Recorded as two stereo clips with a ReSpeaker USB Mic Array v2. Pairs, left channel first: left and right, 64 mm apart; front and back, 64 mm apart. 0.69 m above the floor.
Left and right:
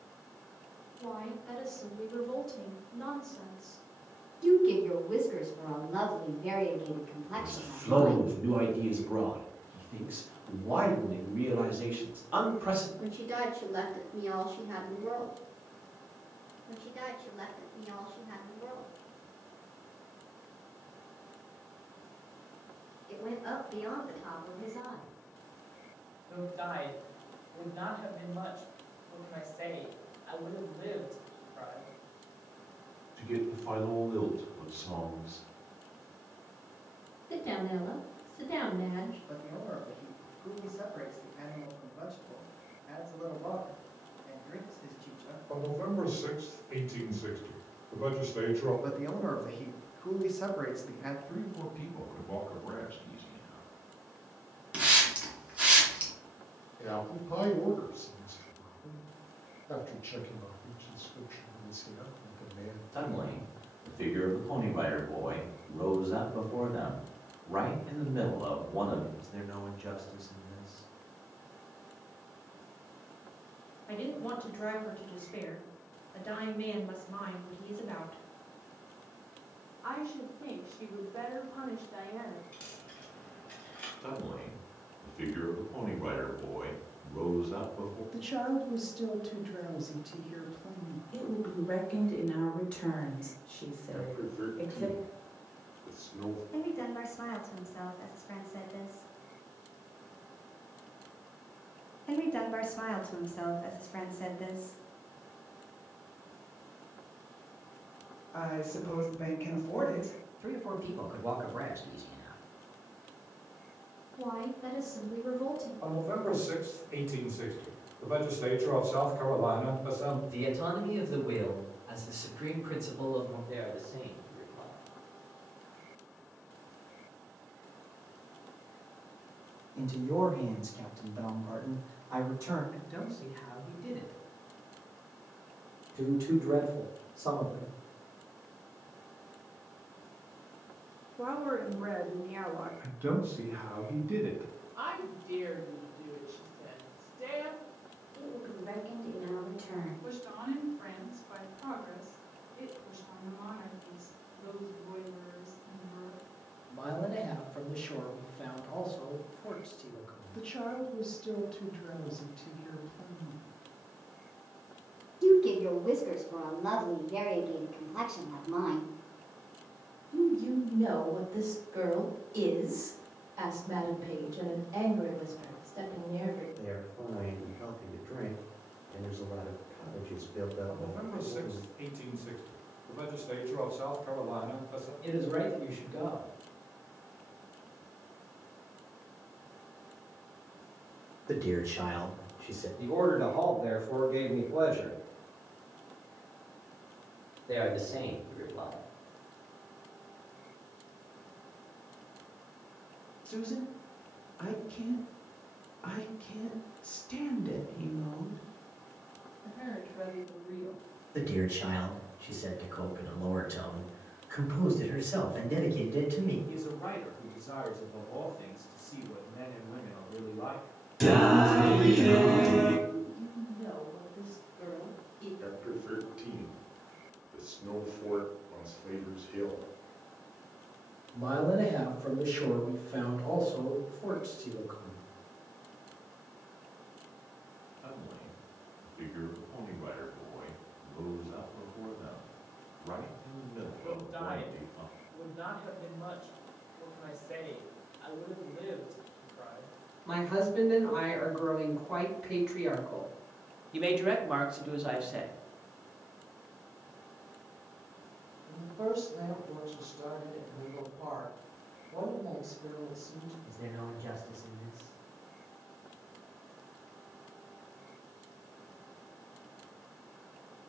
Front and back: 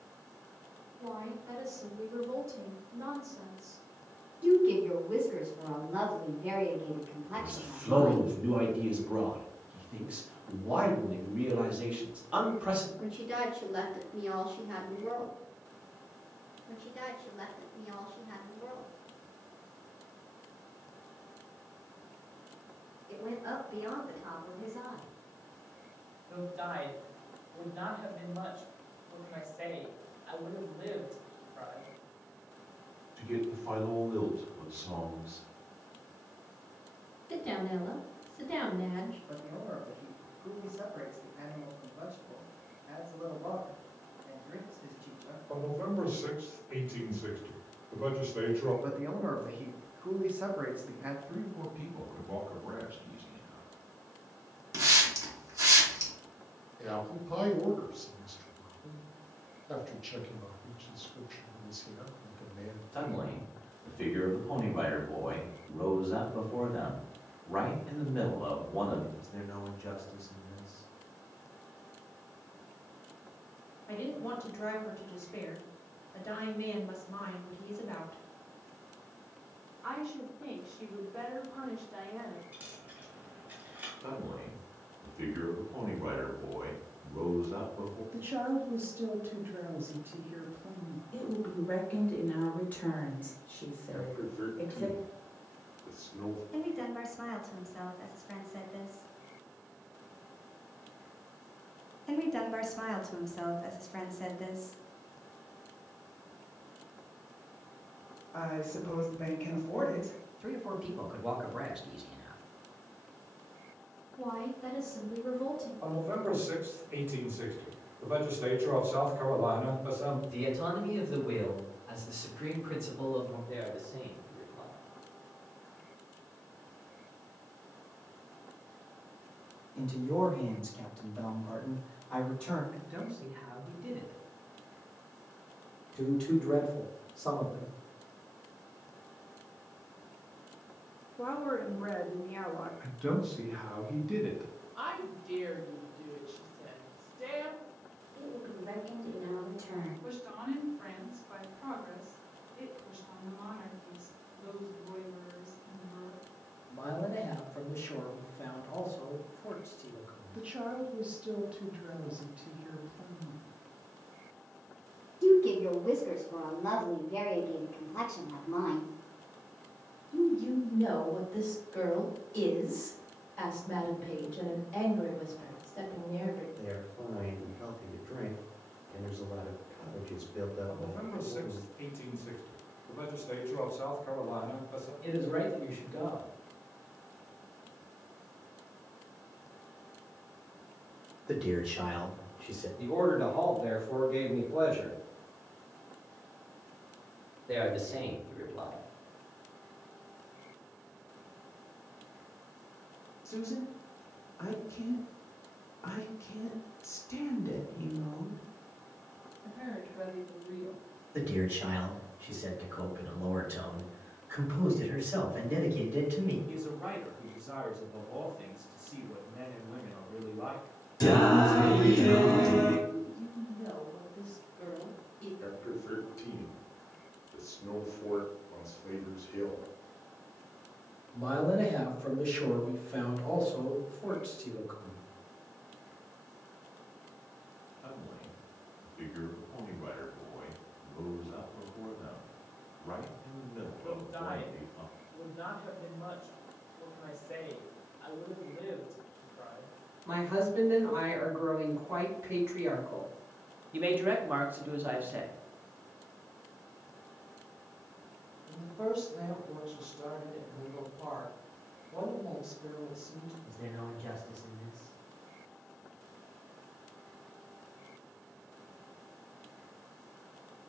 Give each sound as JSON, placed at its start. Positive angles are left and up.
{"t": 1.0, "sound": "a woman speaking", "azimuth_deg": 170, "distance_m": 0.8}
{"t": 4.4, "sound": "a woman speaking", "azimuth_deg": -155, "distance_m": 1.2}
{"t": 7.3, "sound": "a man speaking", "azimuth_deg": -130, "distance_m": 0.9}
{"t": 13.0, "sound": "a woman speaking", "azimuth_deg": -105, "distance_m": 1.3}
{"t": 16.7, "sound": "a woman speaking", "azimuth_deg": -60, "distance_m": 1.0}
{"t": 23.1, "sound": "a woman speaking", "azimuth_deg": 175, "distance_m": 1.6}
{"t": 26.3, "sound": "a man speaking", "azimuth_deg": -105, "distance_m": 1.8}
{"t": 33.2, "sound": "a man speaking", "azimuth_deg": -120, "distance_m": 1.6}
{"t": 37.3, "sound": "a woman speaking", "azimuth_deg": 65, "distance_m": 1.0}
{"t": 39.3, "sound": "a man speaking", "azimuth_deg": 180, "distance_m": 1.2}
{"t": 45.5, "sound": "a man speaking", "azimuth_deg": -125, "distance_m": 1.6}
{"t": 48.8, "sound": "a man speaking", "azimuth_deg": 170, "distance_m": 0.5}
{"t": 51.2, "sound": "a man speaking", "azimuth_deg": 140, "distance_m": 0.8}
{"t": 54.7, "sound": "a hiss", "azimuth_deg": -160, "distance_m": 0.8}
{"t": 56.8, "sound": "a man speaking", "azimuth_deg": 90, "distance_m": 0.7}
{"t": 62.9, "sound": "a man speaking", "azimuth_deg": -70, "distance_m": 1.6}
{"t": 69.2, "sound": "a man speaking", "azimuth_deg": 0, "distance_m": 0.9}
{"t": 73.9, "sound": "a woman speaking", "azimuth_deg": 35, "distance_m": 0.9}
{"t": 79.8, "sound": "a woman speaking", "azimuth_deg": -100, "distance_m": 1.6}
{"t": 82.5, "sound": "a dropped coin", "azimuth_deg": 145, "distance_m": 0.7}
{"t": 84.0, "sound": "a man speaking", "azimuth_deg": 180, "distance_m": 1.0}
{"t": 88.1, "sound": "a woman speaking", "azimuth_deg": 180, "distance_m": 0.5}
{"t": 91.1, "sound": "a woman speaking", "azimuth_deg": 30, "distance_m": 1.0}
{"t": 93.9, "sound": "a man speaking", "azimuth_deg": -50, "distance_m": 1.7}
{"t": 96.5, "sound": "a woman speaking", "azimuth_deg": 85, "distance_m": 0.7}
{"t": 102.1, "sound": "a woman speaking", "azimuth_deg": 75, "distance_m": 0.5}
{"t": 108.3, "sound": "a woman speaking", "azimuth_deg": 50, "distance_m": 0.9}
{"t": 110.4, "sound": "a man speaking", "azimuth_deg": -110, "distance_m": 0.7}
{"t": 114.2, "sound": "a woman speaking", "azimuth_deg": -85, "distance_m": 0.9}
{"t": 115.8, "sound": "a man speaking", "azimuth_deg": -130, "distance_m": 1.4}
{"t": 120.3, "sound": "a man speaking", "azimuth_deg": -90, "distance_m": 1.9}
{"t": 123.5, "sound": "a man speaking", "azimuth_deg": -45, "distance_m": 1.9}
{"t": 129.7, "sound": "a man speaking", "azimuth_deg": -75, "distance_m": 1.6}
{"t": 132.7, "sound": "a man speaking", "azimuth_deg": 165, "distance_m": 0.6}
{"t": 135.9, "sound": "a man speaking", "azimuth_deg": -80, "distance_m": 1.8}
{"t": 141.2, "sound": "a woman speaking", "azimuth_deg": -35, "distance_m": 0.5}
{"t": 142.8, "sound": "a man speaking", "azimuth_deg": -95, "distance_m": 0.6}
{"t": 144.8, "sound": "a woman speaking", "azimuth_deg": -95, "distance_m": 0.7}
{"t": 148.2, "sound": "a woman speaking", "azimuth_deg": -155, "distance_m": 1.4}
{"t": 150.0, "sound": "a woman speaking", "azimuth_deg": -100, "distance_m": 1.8}
{"t": 156.7, "sound": "a man speaking", "azimuth_deg": 20, "distance_m": 0.6}
{"t": 160.3, "sound": "a woman speaking", "azimuth_deg": 145, "distance_m": 0.5}
{"t": 165.2, "sound": "a woman speaking", "azimuth_deg": -20, "distance_m": 1.3}
{"t": 170.1, "sound": "a woman speaking", "azimuth_deg": -65, "distance_m": 1.9}
{"t": 176.6, "sound": "a man speaking", "azimuth_deg": -100, "distance_m": 1.8}
{"t": 180.7, "sound": "a man speaking", "azimuth_deg": -40, "distance_m": 0.8}
{"t": 185.0, "sound": "a man speaking", "azimuth_deg": -55, "distance_m": 1.4}
{"t": 191.3, "sound": "a man speaking", "azimuth_deg": -100, "distance_m": 1.8}
{"t": 192.8, "sound": "a man speaking", "azimuth_deg": -75, "distance_m": 1.8}
{"t": 197.5, "sound": "a man speaking", "azimuth_deg": -95, "distance_m": 1.7}
{"t": 203.2, "sound": "a woman speaking", "azimuth_deg": 25, "distance_m": 0.7}
{"t": 209.4, "sound": "a woman speaking", "azimuth_deg": 70, "distance_m": 1.1}
{"t": 211.1, "sound": "a man speaking", "azimuth_deg": -125, "distance_m": 1.8}
{"t": 216.5, "sound": "a man speaking", "azimuth_deg": 105, "distance_m": 0.7}
{"t": 221.0, "sound": "singing", "azimuth_deg": -5, "distance_m": 0.9}
{"t": 222.9, "sound": "a woman speaking", "azimuth_deg": 50, "distance_m": 1.0}
{"t": 225.4, "sound": "a man speaking", "azimuth_deg": -20, "distance_m": 0.9}
{"t": 231.1, "sound": "a man speaking", "azimuth_deg": -70, "distance_m": 1.6}
{"t": 237.8, "sound": "a man speaking", "azimuth_deg": -70, "distance_m": 1.3}
{"t": 243.8, "sound": "a man speaking", "azimuth_deg": -20, "distance_m": 1.3}
{"t": 250.1, "sound": "a woman speaking", "azimuth_deg": -170, "distance_m": 1.4}
{"t": 253.7, "sound": "a man speaking", "azimuth_deg": -160, "distance_m": 0.5}
{"t": 258.5, "sound": "a woman speaking", "azimuth_deg": -105, "distance_m": 1.2}
{"t": 263.4, "sound": "a man speaking", "azimuth_deg": -80, "distance_m": 1.8}